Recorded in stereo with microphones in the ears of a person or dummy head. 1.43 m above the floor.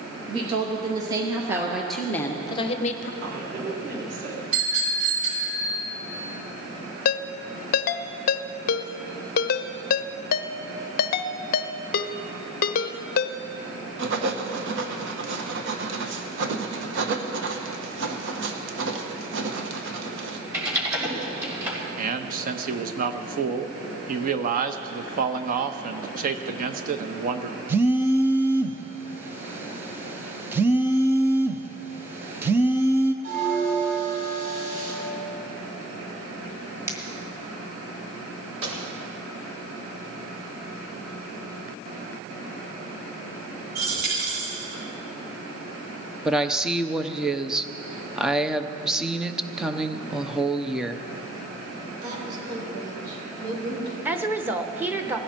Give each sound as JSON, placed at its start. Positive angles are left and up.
{"t": 0.3, "sound": "a woman speaking", "side_deg": -25, "distance_m": 2.5}
{"t": 3.2, "sound": "a woman speaking", "side_deg": -50, "distance_m": 3.0}
{"t": 4.5, "sound": "a bicycle bell", "side_deg": -45, "distance_m": 8.0}
{"t": 7.0, "sound": "a ringtone", "side_deg": 50, "distance_m": 0.7}
{"t": 14.0, "sound": "writing", "side_deg": -70, "distance_m": 1.4}
{"t": 20.5, "sound": "typing on a keyboard", "side_deg": -10, "distance_m": 5.0}
{"t": 22.0, "sound": "a man speaking", "side_deg": -50, "distance_m": 1.0}
{"t": 27.7, "sound": "a phone buzzing", "side_deg": -10, "distance_m": 0.9}
{"t": 33.2, "sound": "a bell", "side_deg": -40, "distance_m": 6.0}
{"t": 36.9, "sound": "a finger snap", "side_deg": -10, "distance_m": 1.7}
{"t": 38.6, "sound": "a pop", "side_deg": -30, "distance_m": 7.0}
{"t": 43.8, "sound": "a dropped coin", "side_deg": -55, "distance_m": 7.5}
{"t": 46.2, "sound": "a woman speaking", "side_deg": 0, "distance_m": 0.8}
{"t": 52.0, "sound": "a woman speaking", "side_deg": -50, "distance_m": 6.5}
{"t": 54.0, "sound": "a woman speaking", "side_deg": -10, "distance_m": 1.0}